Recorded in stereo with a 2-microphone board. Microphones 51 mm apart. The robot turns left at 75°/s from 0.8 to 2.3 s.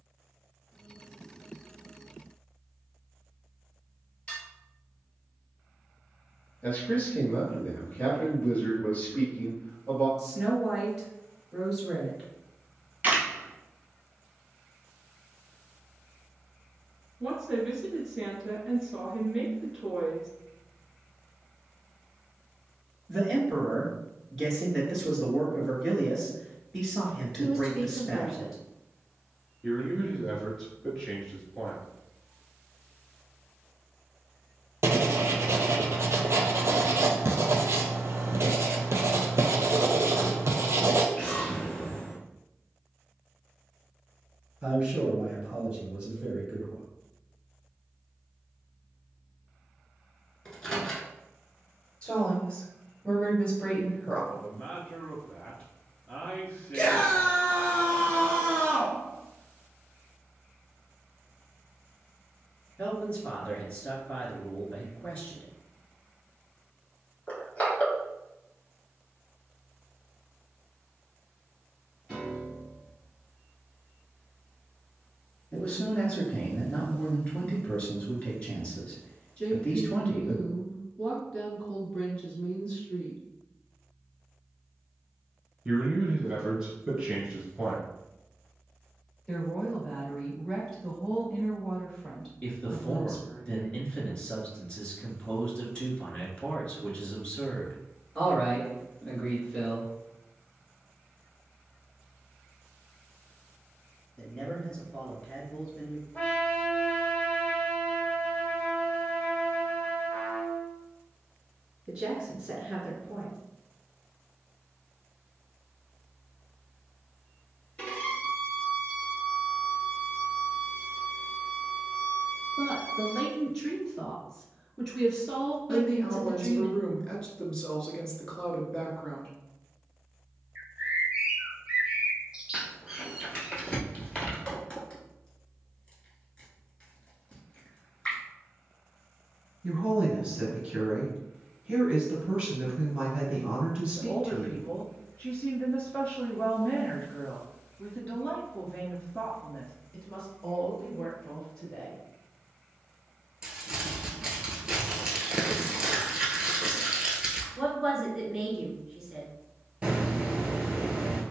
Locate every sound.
4.3 s dishes clattering: 25° left (ahead or behind), 1.2 m
6.6 s a man speaking: 30° left (ahead or behind), 1.6 m
10.2 s a woman speaking: centre (ahead or behind), 1.8 m
13.0 s a camera shutter: 35° right (ahead or behind), 1.2 m
17.2 s a woman speaking: 10° right (ahead or behind), 1.4 m
23.1 s a man speaking: 5° left (ahead or behind), 1.3 m
27.4 s a woman speaking: 5° right (ahead or behind), 1.4 m
29.6 s a man speaking: 10° left (ahead or behind), 1.5 m
34.8 s writing: 65° right (ahead or behind), 0.5 m
41.2 s an explosion: 20° left (ahead or behind), 1.3 m
44.6 s a man speaking: 20° right (ahead or behind), 2.0 m
50.5 s a microwave: 10° left (ahead or behind), 0.9 m
52.0 s a woman speaking: 20° left (ahead or behind), 1.9 m
54.3 s a man speaking: 30° left (ahead or behind), 1.2 m
56.7 s a scream: 20° left (ahead or behind), 1.4 m
62.8 s a man speaking: 25° left (ahead or behind), 1.3 m
67.3 s crushing: 25° left (ahead or behind), 1.5 m
72.1 s a piano: 10° left (ahead or behind), 1.9 m
75.5 s a man speaking: 25° left (ahead or behind), 1.3 m
79.4 s a woman speaking: 20° left (ahead or behind), 1.5 m
85.7 s a man speaking: 15° right (ahead or behind), 1.6 m
89.3 s a woman speaking: 5° left (ahead or behind), 1.7 m
92.4 s a man speaking: 20° left (ahead or behind), 1.2 m
98.2 s a man speaking: 10° left (ahead or behind), 1.3 m
104.2 s a man speaking: 20° left (ahead or behind), 1.2 m
106.1 s a trumpet: 30° left (ahead or behind), 1.7 m
111.9 s a woman speaking: 15° right (ahead or behind), 1.4 m
117.8 s a violin: 25° left (ahead or behind), 1.9 m
122.6 s a woman speaking: 10° left (ahead or behind), 1.6 m
125.7 s a woman speaking: 15° left (ahead or behind), 1.1 m
130.6 s a bird: 20° right (ahead or behind), 0.7 m
132.5 s crumpling: 20° left (ahead or behind), 1.4 m
134.5 s a crack: 20° left (ahead or behind), 1.2 m
139.6 s a woman speaking: 20° right (ahead or behind), 1.3 m
143.9 s a woman speaking: 25° left (ahead or behind), 1.2 m
149.9 s a woman speaking: 15° left (ahead or behind), 1.9 m
153.4 s crumpling: 15° right (ahead or behind), 0.9 m
157.6 s a woman speaking: 10° right (ahead or behind), 1.0 m
159.8 s a hiss: 25° right (ahead or behind), 1.0 m